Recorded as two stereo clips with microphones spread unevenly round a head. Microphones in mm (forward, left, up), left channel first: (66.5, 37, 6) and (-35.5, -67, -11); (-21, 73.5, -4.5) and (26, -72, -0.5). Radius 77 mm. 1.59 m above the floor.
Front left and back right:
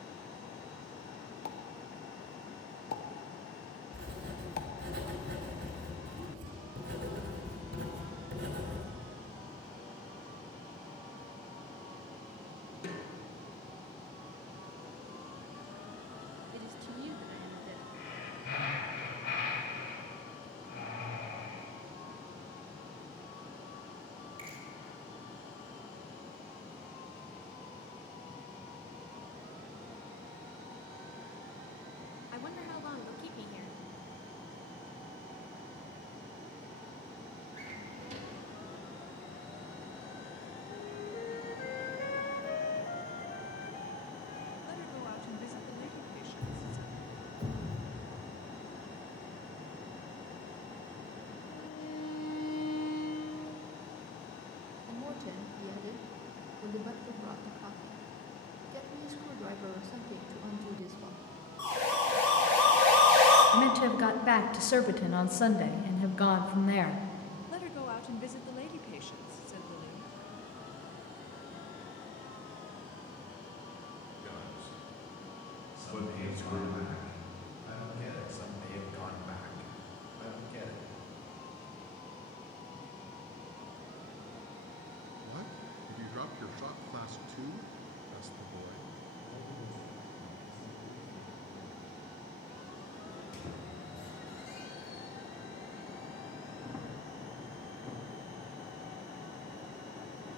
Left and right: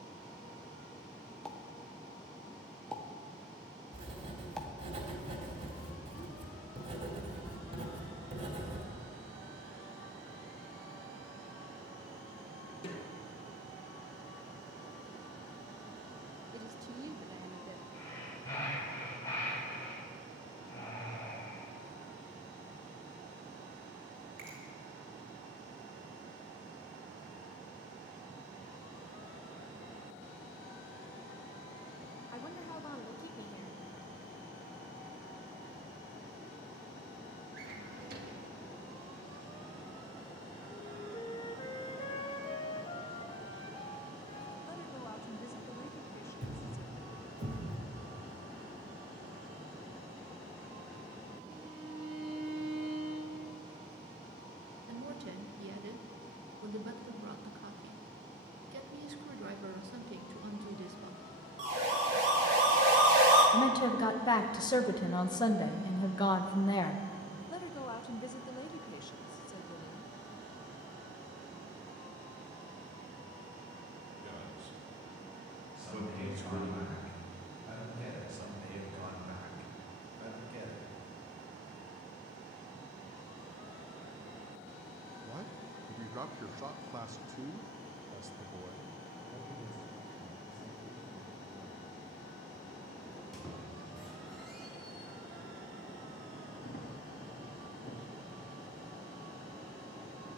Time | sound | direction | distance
1.4 | a pop | 25° left | 1.3 m
3.9 | writing | 120° right | 3 m
12.8 | a snare drum | 55° left | 4 m
16.5 | a woman speaking | 140° right | 0.5 m
17.9 | breathing | 35° left | 6 m
24.4 | a finger snap | 80° right | 4.5 m
32.3 | a woman speaking | 35° left | 1.1 m
37.5 | a drawer | 90° right | 1.9 m
40.7 | a flute | 55° left | 1.3 m
44.7 | a woman speaking | 35° left | 0.7 m
46.4 | a thud | 70° right | 3 m
51.4 | a violin | 10° right | 2.5 m
54.9 | a woman speaking | 65° right | 1.3 m
61.6 | a siren | 25° right | 6 m
63.5 | a woman speaking | 45° left | 1.1 m
67.5 | a woman speaking | 50° left | 0.7 m
74.2 | a man speaking | 25° right | 3.5 m
75.8 | a man speaking | 10° left | 8 m
78.3 | a man speaking | 30° right | 3.5 m
85.2 | a man speaking | 145° right | 0.7 m
89.2 | a man speaking | 15° left | 1.5 m
93.1 | a squeak | 20° left | 5.5 m
96.6 | a crack | 140° left | 3 m